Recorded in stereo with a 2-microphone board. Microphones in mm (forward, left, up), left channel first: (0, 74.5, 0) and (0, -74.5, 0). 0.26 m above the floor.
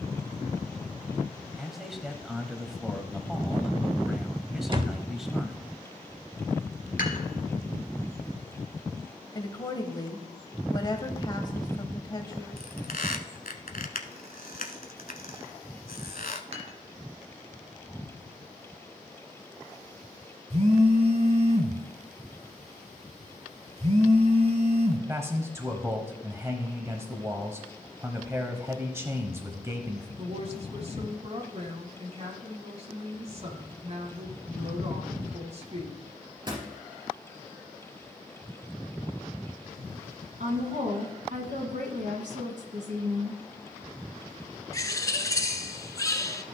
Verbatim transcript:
As they stepped onto the floor of the hall and looked around, Missus Knightley smiled. And accordingly, whatever passes from potential Fastened to a bolt and hanging against the walls hung a pair of heavy chains with gaping feet. The horses were soon brought round, and Captain Wilson and his son mounted and rode off at full speed. On the whole, I feel greatly out of sorts this evening.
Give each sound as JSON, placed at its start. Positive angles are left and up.
{"t": 1.6, "sound": "a man speaking", "side_deg": 0, "distance_m": 1.1}
{"t": 4.7, "sound": "a door slam", "side_deg": -30, "distance_m": 0.7}
{"t": 7.0, "sound": "dishes clattering", "side_deg": 65, "distance_m": 3.0}
{"t": 9.3, "sound": "a woman speaking", "side_deg": 30, "distance_m": 1.1}
{"t": 12.6, "sound": "a squeak", "side_deg": 75, "distance_m": 1.0}
{"t": 16.5, "sound": "dishes clattering", "side_deg": -45, "distance_m": 1.6}
{"t": 20.5, "sound": "a phone buzzing", "side_deg": -50, "distance_m": 0.8}
{"t": 25.1, "sound": "a man speaking", "side_deg": -20, "distance_m": 1.0}
{"t": 30.2, "sound": "a woman speaking", "side_deg": -45, "distance_m": 1.8}
{"t": 36.5, "sound": "a door slam", "side_deg": -35, "distance_m": 4.5}
{"t": 40.4, "sound": "a woman speaking", "side_deg": -60, "distance_m": 1.9}
{"t": 44.7, "sound": "a bird", "side_deg": 25, "distance_m": 0.6}